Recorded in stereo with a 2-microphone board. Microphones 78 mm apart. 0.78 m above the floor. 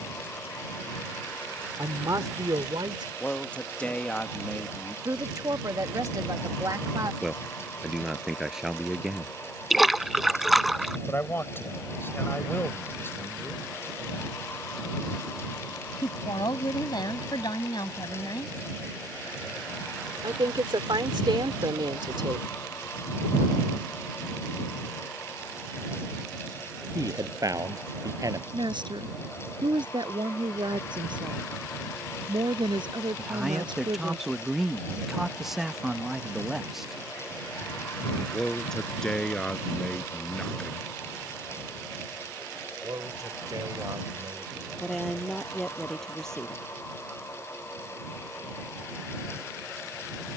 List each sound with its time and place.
1.8 s a man speaking: 40° right (ahead or behind); by 3.1 s 70° right (ahead or behind)
3.2 s a man speaking: 15° left (ahead or behind)
5.0 s a woman speaking: 45° right (ahead or behind)
7.2 s a man speaking: 5° right (ahead or behind)
9.7 s a splash: centre (ahead or behind)
11.1 s a man speaking: 30° left (ahead or behind)
16.0 s a woman speaking: 60° left (ahead or behind)
20.2 s a woman speaking: 75° right (ahead or behind)
26.9 s a man speaking: 45° right (ahead or behind)
28.5 s a woman speaking: 75° right (ahead or behind)
33.2 s a man speaking: 5° right (ahead or behind)
38.3 s a man speaking: 5° left (ahead or behind)
42.8 s a man speaking: 50° right (ahead or behind)
44.8 s a woman speaking: 10° left (ahead or behind)